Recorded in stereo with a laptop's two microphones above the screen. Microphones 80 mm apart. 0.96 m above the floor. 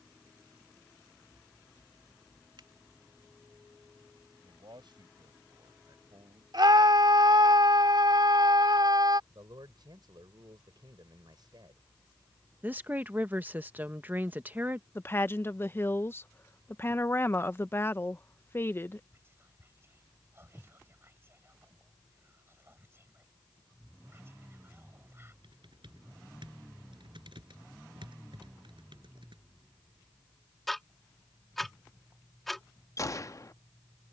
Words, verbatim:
The Lord Chancellor rules the kingdom in my stead. This great river system drains a terrace. The pageant of the hills, the panorama of the battle, faded.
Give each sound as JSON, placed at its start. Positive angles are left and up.
{"t": 2.6, "sound": "a finger snap", "side_deg": -75}
{"t": 4.4, "sound": "a man speaking", "side_deg": -70}
{"t": 6.5, "sound": "a scream", "side_deg": -65}
{"t": 9.3, "sound": "a man speaking", "side_deg": -65}
{"t": 12.6, "sound": "a woman speaking", "side_deg": -25}
{"t": 14.9, "sound": "a woman speaking", "side_deg": 30}
{"t": 19.1, "sound": "whispering", "side_deg": -30}
{"t": 25.4, "sound": "typing on a keyboard", "side_deg": -75}
{"t": 30.7, "sound": "ticking", "side_deg": 0}
{"t": 33.0, "sound": "a gunshot", "side_deg": 40}